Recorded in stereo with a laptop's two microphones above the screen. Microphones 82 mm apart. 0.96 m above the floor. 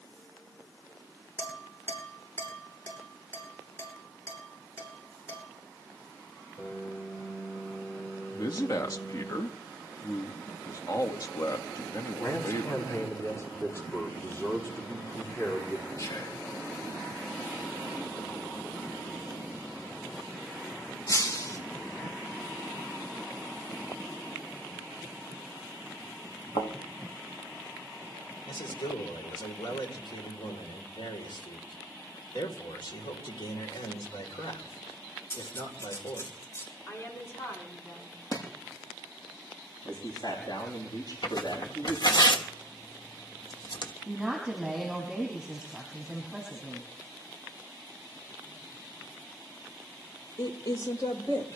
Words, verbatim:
Visit, asked Peter, who was always glad to do anyone a favor. Grant's campaign against Vicksburg deserves to be compared with Missus Gilroy was a well-educated woman and very astute. Therefore, she hoped to gain her ends by craft, if not by force. I am in time, then. As he sat down and reached for that, he was Do not delay and obey these instructions implicitly. It isn't a bit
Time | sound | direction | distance
1.4 | dishes clattering | 30° left (ahead or behind) | 9.5 m
6.6 | a piano | 25° left (ahead or behind) | 7 m
8.3 | a man speaking | 45° left (ahead or behind) | 1.6 m
12.2 | a man speaking | 35° left (ahead or behind) | 7 m
16.0 | whispering | 45° left (ahead or behind) | 2.5 m
21.1 | breaking glass | 45° left (ahead or behind) | 2.5 m
26.6 | a thud | 60° left (ahead or behind) | 3.5 m
28.4 | a man speaking | 75° left (ahead or behind) | 3.5 m
35.3 | cutlery clinking | 35° left (ahead or behind) | 4 m
36.9 | a woman speaking | 30° left (ahead or behind) | 8.5 m
38.3 | chopping | 55° left (ahead or behind) | 7.5 m
39.9 | a man speaking | 60° left (ahead or behind) | 6.5 m
41.2 | tearing paper | 65° left (ahead or behind) | 1.4 m
44.0 | a woman speaking | 5° right (ahead or behind) | 6 m
50.4 | a woman speaking | 50° left (ahead or behind) | 4 m